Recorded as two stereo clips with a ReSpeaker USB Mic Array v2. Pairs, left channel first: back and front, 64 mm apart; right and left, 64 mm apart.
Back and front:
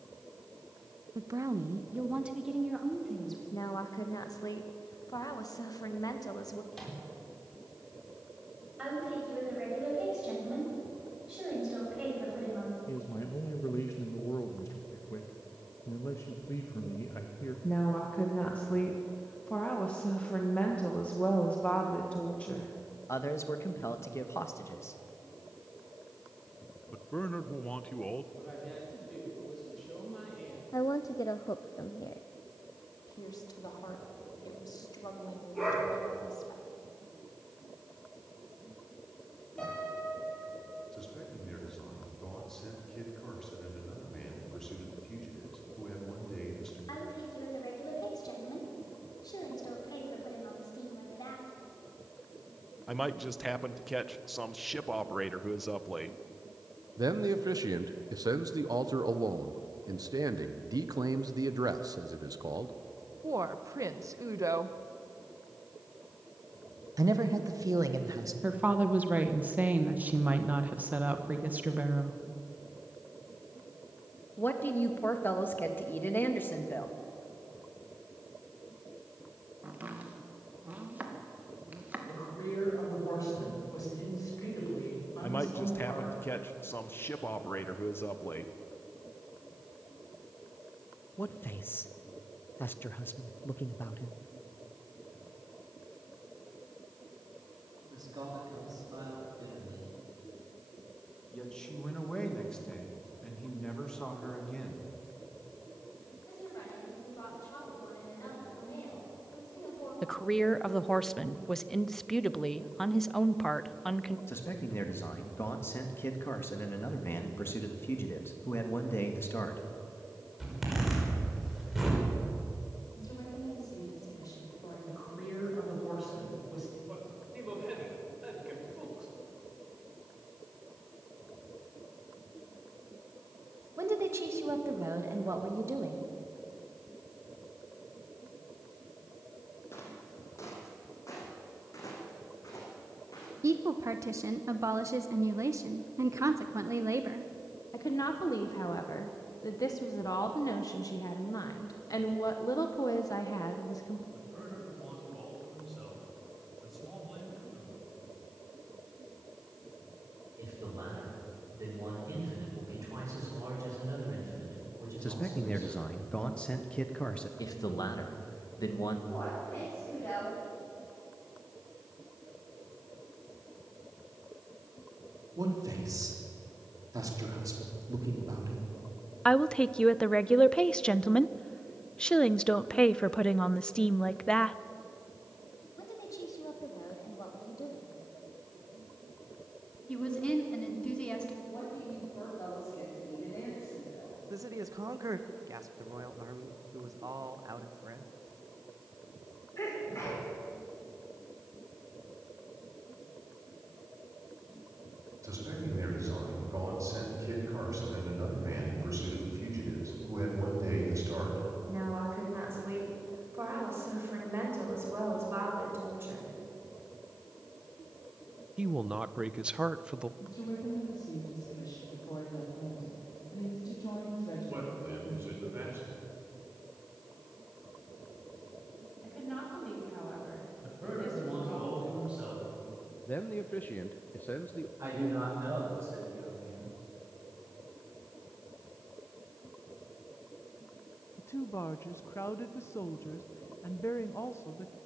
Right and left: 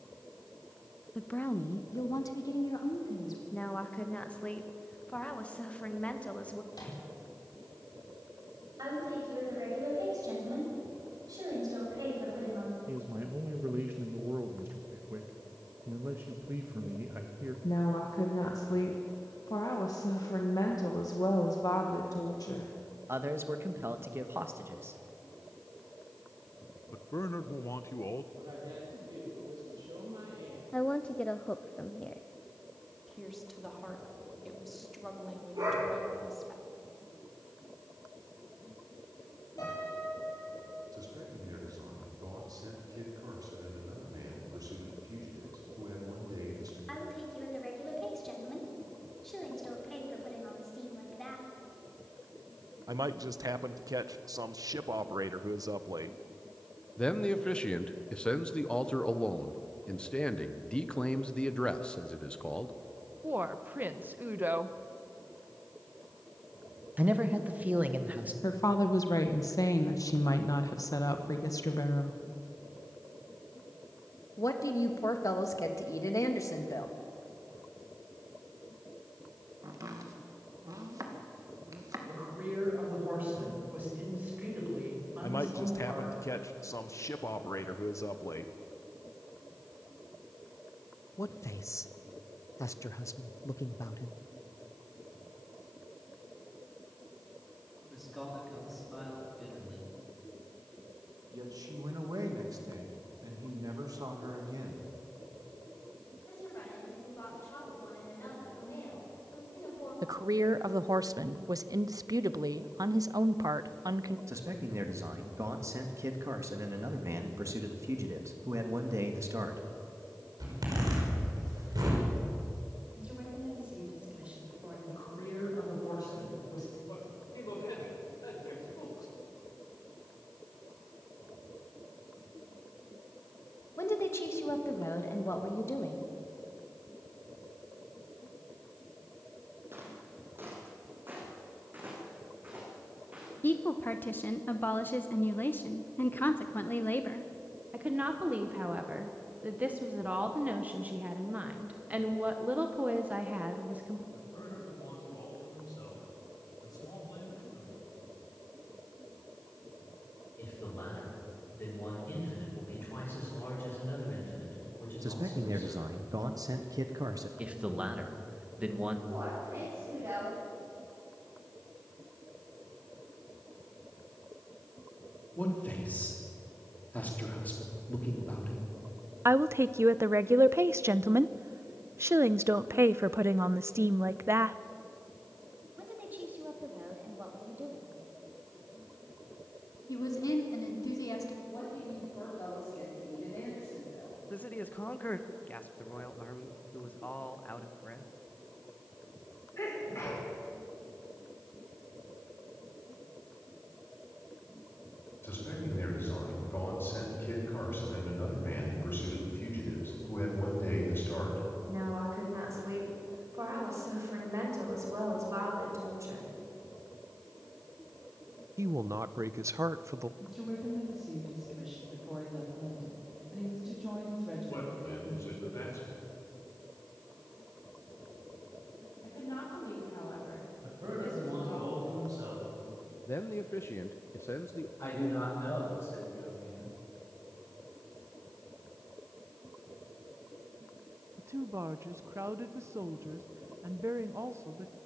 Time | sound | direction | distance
1.1 | a woman speaking | 15° right | 1.0 m
3.5 | a woman speaking | 160° right | 1.8 m
6.7 | a microwave | 95° right | 4.5 m
8.8 | a woman speaking | 80° left | 9.5 m
12.9 | a man speaking | 140° left | 1.2 m
17.6 | a woman speaking | 110° right | 1.5 m
23.1 | a man speaking | 135° left | 1.4 m
26.9 | a man speaking | 115° right | 0.7 m
28.4 | a woman speaking | 95° left | 2.5 m
30.7 | a woman speaking | 160° right | 0.6 m
33.1 | a woman speaking | straight behind | 2.5 m
35.5 | a dog barking | 95° left | 9.5 m
39.6 | a piano | 110° right | 7.5 m
40.9 | a man speaking | 95° left | 3 m
46.9 | a woman speaking | 175° right | 4.5 m
52.9 | a man speaking | 85° left | 0.8 m
57.0 | a man speaking | 15° right | 0.9 m
63.2 | a woman speaking | 30° left | 1.0 m
67.0 | a man speaking | 25° left | 1.6 m
68.4 | a woman speaking | 65° right | 1.3 m
74.4 | a woman speaking | 120° right | 1.9 m
79.6 | chopping | 65° left | 2 m
82.1 | a woman speaking | 150° left | 7 m
85.2 | a man speaking | 130° right | 1.0 m
91.2 | a man speaking | 125° right | 0.9 m
97.9 | a man speaking | straight ahead | 4 m
101.3 | a man speaking | 100° left | 2.5 m
106.2 | a woman speaking | 140° right | 8 m
110.0 | a woman speaking | 95° left | 0.7 m
114.3 | a man speaking | 130° left | 1.9 m
120.4 | a zipper | 85° left | 5 m
122.9 | a woman speaking | 160° left | 6.5 m
124.9 | a woman speaking | 90° right | 7 m
126.9 | a man speaking | 75° right | 5.5 m
133.8 | a woman speaking | 45° right | 2 m
139.7 | footsteps | 135° left | 3.5 m
143.4 | a woman speaking | 35° right | 0.9 m
147.7 | a woman speaking | 155° left | 1.3 m
154.1 | a man speaking | 90° right | 8 m
160.4 | a man speaking | 45° right | 7 m
165.0 | a man speaking | 105° left | 1.0 m
167.4 | a man speaking | 160° left | 1.9 m
169.1 | a woman speaking | 120° left | 9.5 m
175.4 | a man speaking | 25° right | 3.5 m
179.2 | a woman speaking | 110° left | 0.5 m
185.8 | a woman speaking | 150° left | 3 m
189.9 | a woman speaking | 105° right | 3 m
191.5 | a woman speaking | 135° right | 4 m
194.3 | a man speaking | 30° right | 1.2 m
199.6 | a sneeze | 135° right | 6 m
205.2 | a man speaking | 40° right | 7 m
211.7 | a woman speaking | 55° left | 6.5 m
218.6 | a man speaking | 70° left | 0.6 m
220.2 | a woman speaking | 170° left | 3 m
224.5 | a man speaking | 55° right | 6.5 m
229.0 | a woman speaking | 95° right | 9 m
230.6 | a man speaking | 70° left | 8 m
233.1 | a man speaking | 125° right | 0.7 m
234.8 | a man speaking | 55° right | 8 m
241.2 | a woman speaking | 135° left | 0.7 m